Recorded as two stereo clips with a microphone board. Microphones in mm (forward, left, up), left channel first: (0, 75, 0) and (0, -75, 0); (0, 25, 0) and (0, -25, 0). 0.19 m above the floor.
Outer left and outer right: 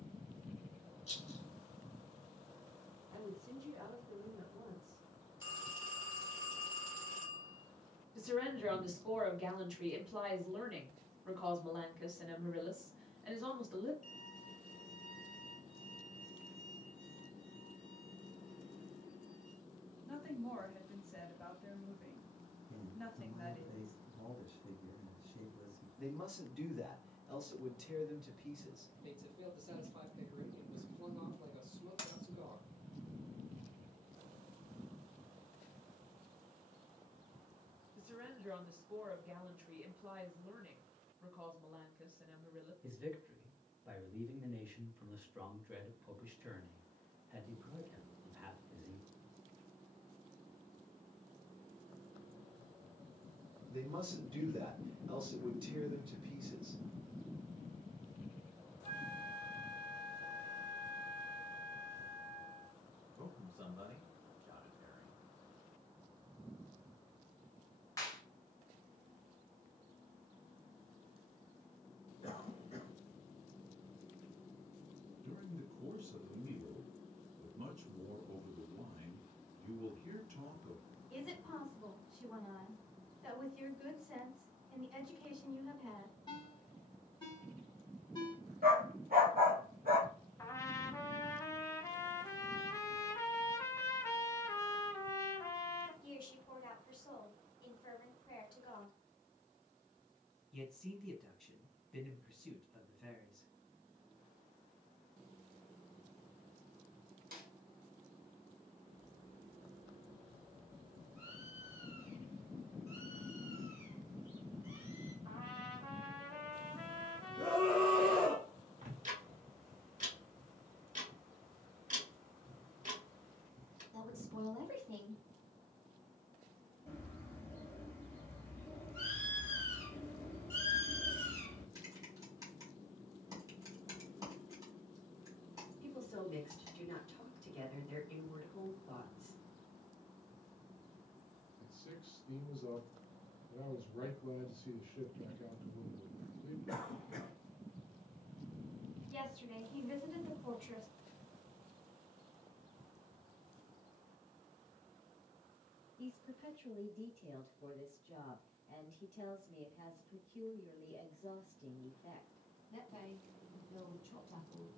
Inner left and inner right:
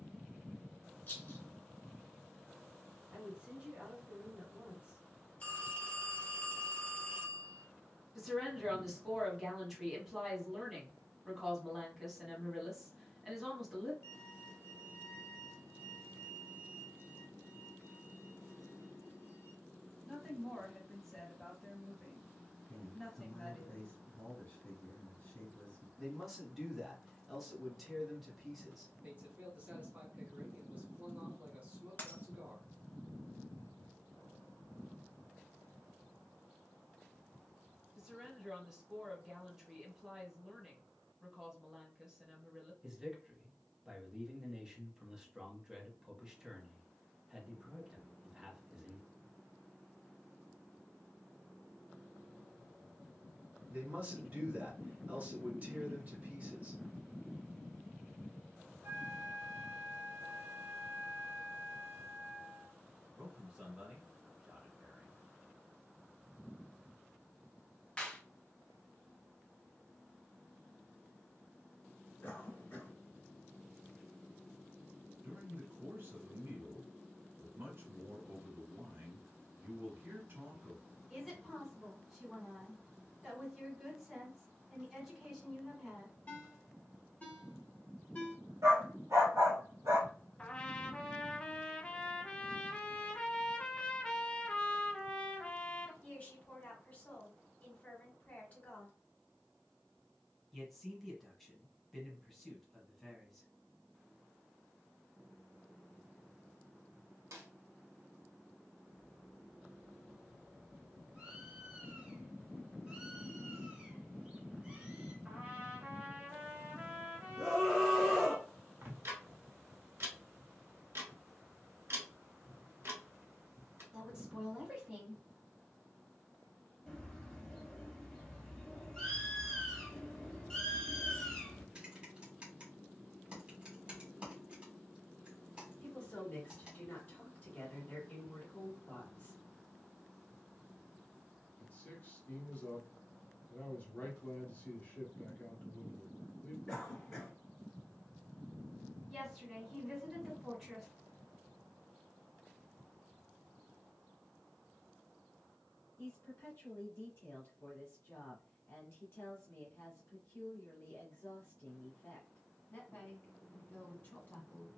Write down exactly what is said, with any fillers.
I would send you out of the room at once. To surrender on the score of gallantry implies learning, recalls Melancus and Amaryllis, and is almost a lip. Nothing more had been said about their moving. Hmm. Nothing, that is. Smallest figure and shapeless. They mustn't do that, else it would tear them to pieces. Mates had failed to satisfy Pickering and was flung off like a smoked-out cigar. To surrender on the score of gallantry implies learning, recalls Melancus and Amaryllis. His victory, by relieving the nation from the strong dread of popish tyranny, had deprived him of half his income. They mustn't do that, else it would tear them to pieces. Welcome, somebody, shouted Harry. During the course of the meal, with much more over the wine, you will hear talk of... Is it possible, she went on, that with your good sense and the education you have had, here she poured out her soul in fervent prayer to God. He had seen the abduction, been in pursuit of the fairies. That would spoil everything. People so mixed do not talk together their inward home thoughts. At six, steam was up, and I was right glad to see the ship back out to windward. Yesterday, he visited the fortress. He's perpetually detailed for this job, and he tells me it has a peculiarly exhausting effect. Net bay, grilled chopped apples,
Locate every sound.
1.1 s a rattle: 45° left (ahead or behind), 1.4 m
3.1 s a woman speaking: 25° right (ahead or behind), 1.4 m
5.4 s a phone ringing: 30° left (ahead or behind), 1.5 m
8.2 s a woman speaking: 5° right (ahead or behind), 1.4 m
14.0 s a violin: 60° left (ahead or behind), 0.8 m
20.1 s a woman speaking: 5° left (ahead or behind), 1.0 m
22.7 s a man speaking: 30° left (ahead or behind), 1.7 m
26.0 s a man speaking: 5° right (ahead or behind), 1.2 m
29.0 s a man speaking: 35° right (ahead or behind), 1.5 m
32.0 s a dropped coin: 40° left (ahead or behind), 0.8 m
38.0 s a woman speaking: 10° right (ahead or behind), 1.1 m
42.8 s a man speaking: 15° right (ahead or behind), 1.1 m
53.7 s a man speaking: 35° right (ahead or behind), 2.0 m
58.8 s a flute: 60° right (ahead or behind), 1.4 m
63.2 s a man speaking: 20° right (ahead or behind), 1.2 m
68.0 s a clap: 20° left (ahead or behind), 1.0 m
72.2 s a cough: 45° left (ahead or behind), 1.3 m
75.2 s a man speaking: 50° right (ahead or behind), 1.6 m
81.1 s a woman speaking: 5° right (ahead or behind), 1.7 m
86.3 s a ringtone: 30° left (ahead or behind), 1.1 m
88.6 s a dog barking: 80° right, 1.3 m
90.4 s a trumpet: 20° left (ahead or behind), 0.5 m
96.0 s a woman speaking: 30° left (ahead or behind), 1.5 m
100.5 s a man speaking: 5° left (ahead or behind), 1.3 m
107.3 s a snare drum: 75° right (ahead or behind), 0.9 m
108.8 s a bird: 15° right (ahead or behind), 1.6 m
115.2 s a trumpet: 35° right (ahead or behind), 1.1 m
117.4 s a scream: 10° left (ahead or behind), 1.1 m
118.8 s ticking: 55° right (ahead or behind), 1.1 m
123.9 s a woman speaking: 15° right (ahead or behind), 1.6 m
126.9 s a bird: 15° left (ahead or behind), 1.3 m
131.8 s typing on a keyboard: 25° right (ahead or behind), 1.4 m
135.8 s a woman speaking: 25° left (ahead or behind), 1.7 m
141.6 s a man speaking: 35° left (ahead or behind), 1.2 m
146.7 s a cough: 5° left (ahead or behind), 1.5 m
149.1 s a woman speaking: centre (ahead or behind), 1.8 m
156.0 s a woman speaking: 50° left (ahead or behind), 1.4 m
162.7 s a woman speaking: 40° left (ahead or behind), 1.7 m